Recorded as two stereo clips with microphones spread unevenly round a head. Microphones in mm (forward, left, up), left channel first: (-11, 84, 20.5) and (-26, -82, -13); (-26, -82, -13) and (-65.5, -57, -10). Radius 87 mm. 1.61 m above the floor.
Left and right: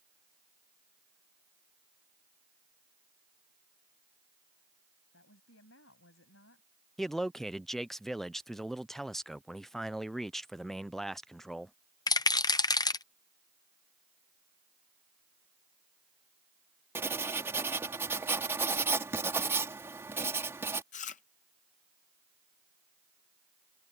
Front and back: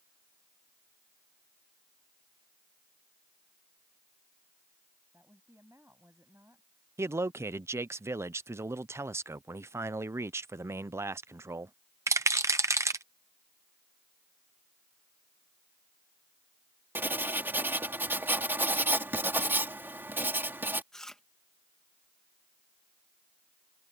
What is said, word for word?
That was the amount, was it not? He had located Jake's village through the little telescope when he finally reached for the main blast control.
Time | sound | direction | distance
5.1 | a woman speaking | 80° left | ?
7.0 | a man speaking | 170° left | ?
12.1 | a rattle | 155° left | ?
16.9 | writing | 175° right | ?
20.9 | chewing | 50° left | ?